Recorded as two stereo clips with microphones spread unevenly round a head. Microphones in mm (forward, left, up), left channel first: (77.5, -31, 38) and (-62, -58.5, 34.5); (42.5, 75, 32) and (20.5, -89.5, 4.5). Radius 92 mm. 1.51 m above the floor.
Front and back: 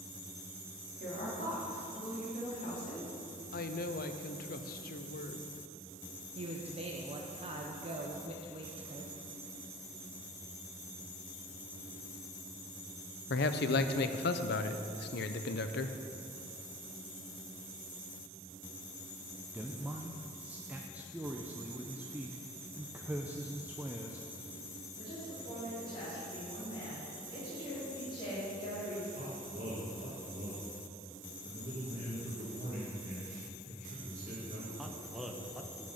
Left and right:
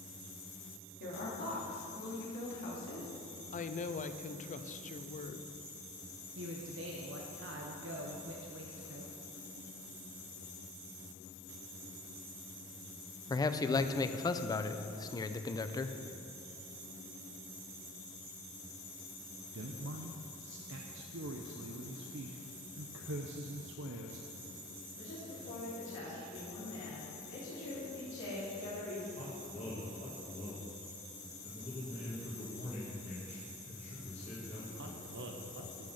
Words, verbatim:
There are blocks. Will you build houses? I know I can trust your word. He was debating what Kai would go with which waistcoat. Perhaps you'd like to make a fuss about it, sneered the conductor. Don't mind. Stacks furiously with his feet and curses and swears. We're just performing the test between one man. Introduce D J Gabriel. Up low, up low. The little man from the warning pinch and shook his head down. Hot blood, hot blood.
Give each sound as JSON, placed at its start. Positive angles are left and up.
{"t": 1.0, "sound": "a woman speaking", "azimuth_deg": 55, "distance_m": 2.5}
{"t": 3.5, "sound": "a woman speaking", "azimuth_deg": 35, "distance_m": 0.6}
{"t": 6.3, "sound": "a man speaking", "azimuth_deg": -120, "distance_m": 0.9}
{"t": 13.3, "sound": "a man speaking", "azimuth_deg": 15, "distance_m": 0.6}
{"t": 19.5, "sound": "a man speaking", "azimuth_deg": -90, "distance_m": 0.6}
{"t": 25.0, "sound": "a woman speaking", "azimuth_deg": 75, "distance_m": 3.5}
{"t": 29.2, "sound": "a man speaking", "azimuth_deg": 140, "distance_m": 1.5}
{"t": 34.8, "sound": "a man speaking", "azimuth_deg": -80, "distance_m": 1.1}